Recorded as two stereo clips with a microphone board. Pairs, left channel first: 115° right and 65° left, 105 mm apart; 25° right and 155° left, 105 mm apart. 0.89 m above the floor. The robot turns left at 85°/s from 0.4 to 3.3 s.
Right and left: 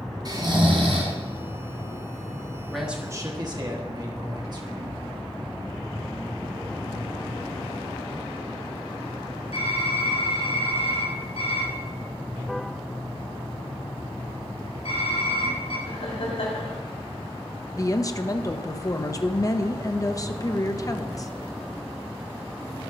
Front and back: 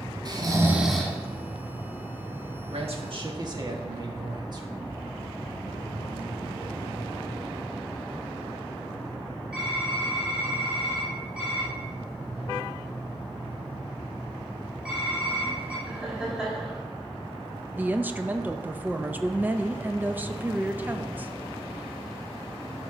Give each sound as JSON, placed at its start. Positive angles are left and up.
{"t": 0.2, "sound": "snoring", "azimuth_deg": 115, "distance_m": 1.7}
{"t": 2.7, "sound": "a man speaking", "azimuth_deg": 165, "distance_m": 1.4}
{"t": 9.5, "sound": "typing on a keyboard", "azimuth_deg": -125, "distance_m": 5.0}
{"t": 15.9, "sound": "laughter", "azimuth_deg": -120, "distance_m": 3.5}
{"t": 17.8, "sound": "a woman speaking", "azimuth_deg": -140, "distance_m": 0.7}